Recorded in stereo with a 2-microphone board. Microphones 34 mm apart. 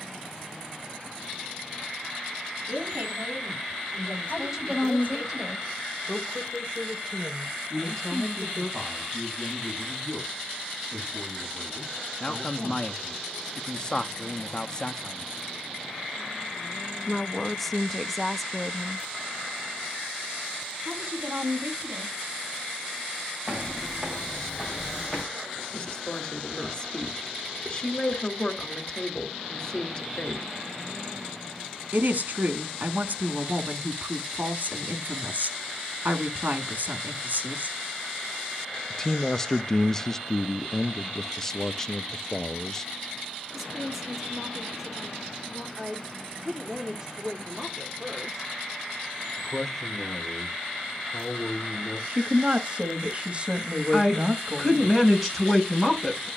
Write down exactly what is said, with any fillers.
Go quickly through the team. The intent to go five is then visited yours. Four years later. Now comes Maya, speaking softly and without satire. My words seem to exasperate him. How did you get on with today? Missus Thornton did not speak, but she laid her work on the table and seemed to think. It is true, I once knew a woman who proved false and infamous, I replied with some emphasis. The tea master deems his duty ended with the selection of the flowers. This queen seems to not be tonight. Well, I couldn't manage to wake him up at first. The question now is, how will you know? She could not say that she certainly was I not going I couldn't to. manage to wake him up at first.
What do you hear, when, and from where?
2.7 s a woman speaking: 50° right (ahead or behind), 8.5 m
4.3 s a woman speaking: 10° right (ahead or behind), 4.5 m
6.1 s a woman speaking: 10° left (ahead or behind), 4 m
7.7 s a man speaking: 30° right (ahead or behind), 6.5 m
12.2 s a man speaking: 25° left (ahead or behind), 0.7 m
17.1 s a woman speaking: 5° left (ahead or behind), 0.5 m
20.9 s a woman speaking: 45° right (ahead or behind), 6 m
23.5 s footsteps: 25° right (ahead or behind), 4 m; by 25.2 s 5° left (ahead or behind), 4 m
25.7 s a woman speaking: 45° left (ahead or behind), 1.8 m
31.9 s a woman speaking: 55° right (ahead or behind), 1.6 m
38.9 s a man speaking: 15° left (ahead or behind), 0.5 m
43.5 s a woman speaking: centre (ahead or behind), 2.5 m
45.8 s a woman speaking: 20° right (ahead or behind), 1.8 m
49.4 s a man speaking: 5° left (ahead or behind), 3 m
52.1 s a woman speaking: 35° right (ahead or behind), 1.3 m
53.9 s a woman speaking: centre (ahead or behind), 8 m